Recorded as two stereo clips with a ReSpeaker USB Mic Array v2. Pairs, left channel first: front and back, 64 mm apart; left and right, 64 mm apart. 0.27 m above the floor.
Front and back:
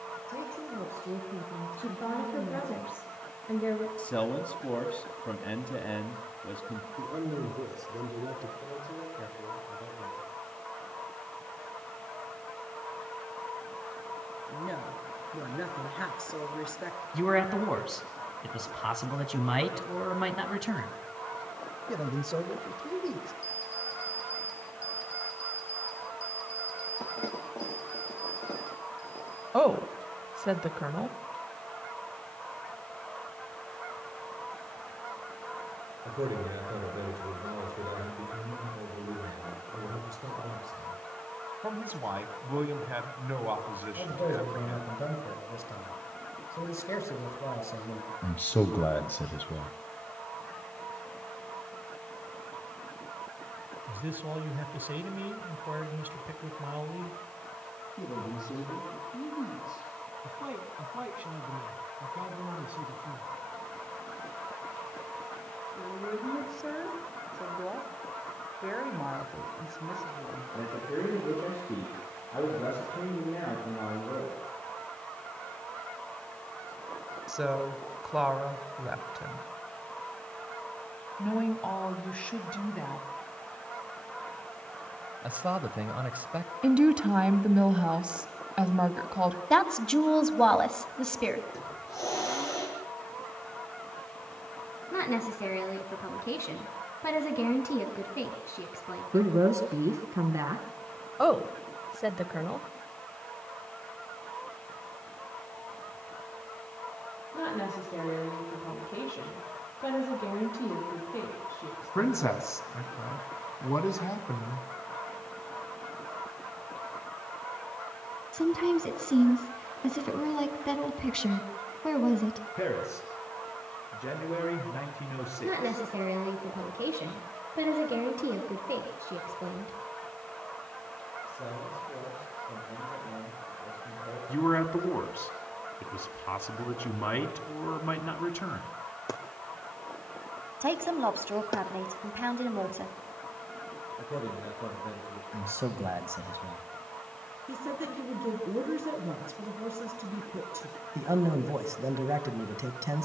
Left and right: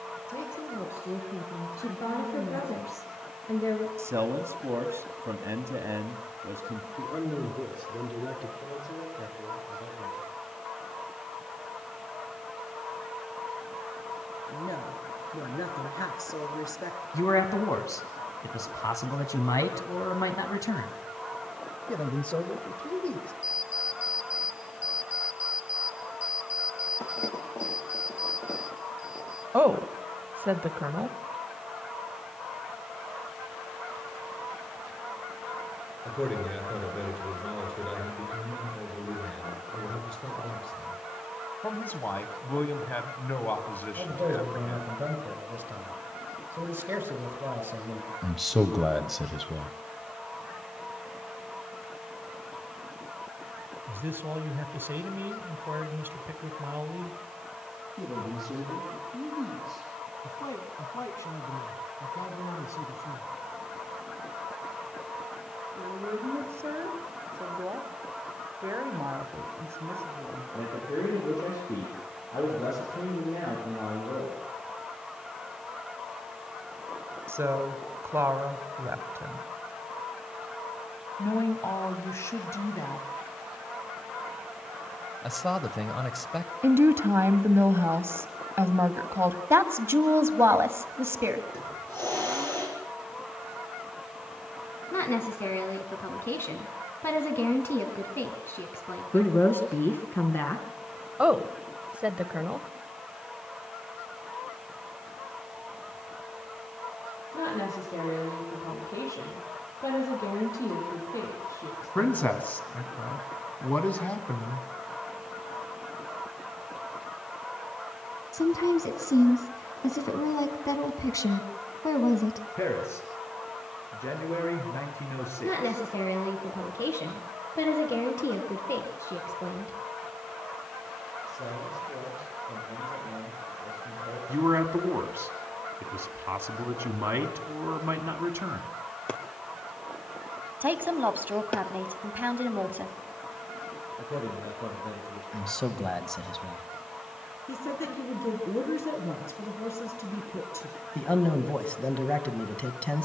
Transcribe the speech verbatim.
Dating looks repeating to buy for brothers. And there Selwyn Sparks from end to end was The complete. unknown voice then directed Franco Kessel about love. No, you're nothing else of respect. You were at the wars. It was possible that you might or might not return. You haven't been sober for three weeks. Oh, said the colonel. Accordingly, I thought it better to acknowledge that I have become unable to live in life. I will have to step back some. From his wife, William had no All opposition the to boys were going up in Emigrate. Dunkirk this time, so it was scarcely worthwhile saying anything. I'm so glad, said his wife. Is this all you have to say to me? Inquired Mister Pickwick mildly. You've only been sober for three weeks. A fight, a fight, shouted the man, and climbed down to see the scene. Radiant, sir? said Bluff, very mildly and submissively. And at the period of which I speak, I would thus obtain you now to my will. So Clara left him. Knowing all, you should do that. I saw the thing unexpected. In due time, the mill house, as Margaret called her. That's Jules Wallace, the spirit. Not necessarily for publication, but as a guarantee of good faith, she explained. Good roast beef, come back. Oh, said the colonel. Not necessarily for publication, but as a guarantee of good faith, she explained. Princess, I cried, what is happening? Sometimes it seems as if it were like that old picture. Where was it? Paris, January nineteen oh six. Not necessarily for publication, but as a guarantee of good faith, she explained. Selwyn Sparks from end to end was complete. You were at the wars. It was possible that you might or might not return. Take some lobster or crab meat and pound in a mortar. Accordingly, I thought it better to... I'm so glad, said his wife. He said that he would give orders at once for the horses to be put to. The unknown voice then directed me to take ten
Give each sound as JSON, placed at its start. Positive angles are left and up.
{"t": 0.3, "sound": "a woman speaking", "azimuth_deg": 135, "distance_m": 5.0}
{"t": 1.8, "sound": "a woman speaking", "azimuth_deg": 55, "distance_m": 5.0}
{"t": 4.0, "sound": "a man speaking", "azimuth_deg": -65, "distance_m": 1.5}
{"t": 7.0, "sound": "a man speaking", "azimuth_deg": 165, "distance_m": 3.5}
{"t": 8.6, "sound": "a man speaking", "azimuth_deg": 75, "distance_m": 9.0}
{"t": 14.5, "sound": "a woman speaking", "azimuth_deg": 75, "distance_m": 3.0}
{"t": 17.1, "sound": "a man speaking", "azimuth_deg": 85, "distance_m": 2.5}
{"t": 21.9, "sound": "a man speaking", "azimuth_deg": 70, "distance_m": 1.1}
{"t": 23.4, "sound": "an alarm clock", "azimuth_deg": 45, "distance_m": 4.5}
{"t": 29.5, "sound": "a woman speaking", "azimuth_deg": -110, "distance_m": 1.0}
{"t": 36.0, "sound": "a man speaking", "azimuth_deg": 165, "distance_m": 4.5}
{"t": 41.6, "sound": "a man speaking", "azimuth_deg": 135, "distance_m": 1.9}
{"t": 44.0, "sound": "a man speaking", "azimuth_deg": -35, "distance_m": 4.0}
{"t": 48.2, "sound": "a man speaking", "azimuth_deg": -10, "distance_m": 1.0}
{"t": 53.9, "sound": "a man speaking", "azimuth_deg": -130, "distance_m": 1.6}
{"t": 58.0, "sound": "a man speaking", "azimuth_deg": -5, "distance_m": 6.5}
{"t": 60.2, "sound": "a man speaking", "azimuth_deg": 115, "distance_m": 3.0}
{"t": 65.8, "sound": "a woman speaking", "azimuth_deg": -80, "distance_m": 1.7}
{"t": 70.5, "sound": "a man speaking", "azimuth_deg": 60, "distance_m": 8.5}
{"t": 77.3, "sound": "a woman speaking", "azimuth_deg": -100, "distance_m": 1.7}
{"t": 81.2, "sound": "a woman speaking", "azimuth_deg": 65, "distance_m": 2.0}
{"t": 85.2, "sound": "a man speaking", "azimuth_deg": 180, "distance_m": 1.0}
{"t": 86.6, "sound": "a woman speaking", "azimuth_deg": -115, "distance_m": 1.2}
{"t": 89.5, "sound": "a woman speaking", "azimuth_deg": -75, "distance_m": 1.6}
{"t": 91.5, "sound": "a hiss", "azimuth_deg": 40, "distance_m": 6.5}
{"t": 94.9, "sound": "a woman speaking", "azimuth_deg": 40, "distance_m": 3.5}
{"t": 99.1, "sound": "a woman speaking", "azimuth_deg": 145, "distance_m": 3.0}
{"t": 101.2, "sound": "a woman speaking", "azimuth_deg": -90, "distance_m": 0.9}
{"t": 107.3, "sound": "a woman speaking", "azimuth_deg": 50, "distance_m": 8.5}
{"t": 112.0, "sound": "a man speaking", "azimuth_deg": 25, "distance_m": 2.5}
{"t": 118.3, "sound": "a woman speaking", "azimuth_deg": 75, "distance_m": 2.0}
{"t": 122.6, "sound": "a man speaking", "azimuth_deg": 40, "distance_m": 4.5}
{"t": 125.4, "sound": "a woman speaking", "azimuth_deg": 130, "distance_m": 5.0}
{"t": 131.3, "sound": "a man speaking", "azimuth_deg": 60, "distance_m": 10.0}
{"t": 134.3, "sound": "a man speaking", "azimuth_deg": -45, "distance_m": 2.0}
{"t": 139.1, "sound": "chopping", "azimuth_deg": 20, "distance_m": 1.9}
{"t": 140.6, "sound": "a woman speaking", "azimuth_deg": -140, "distance_m": 1.5}
{"t": 144.0, "sound": "a man speaking", "azimuth_deg": 50, "distance_m": 6.5}
{"t": 145.3, "sound": "a man speaking", "azimuth_deg": 170, "distance_m": 1.8}
{"t": 147.5, "sound": "a woman speaking", "azimuth_deg": 130, "distance_m": 4.5}
{"t": 150.9, "sound": "a man speaking", "azimuth_deg": 155, "distance_m": 2.0}